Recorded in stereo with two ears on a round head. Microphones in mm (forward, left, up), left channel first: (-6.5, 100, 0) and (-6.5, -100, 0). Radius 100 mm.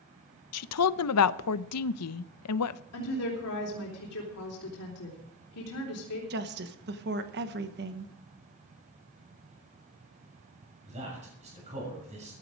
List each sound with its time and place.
0.5 s a woman speaking: 75° left (ahead or behind), 0.6 m
2.9 s a woman speaking: 80° left, 3.5 m
6.3 s a woman speaking: 50° right (ahead or behind), 1.2 m
10.9 s a man speaking: 30° right (ahead or behind), 7 m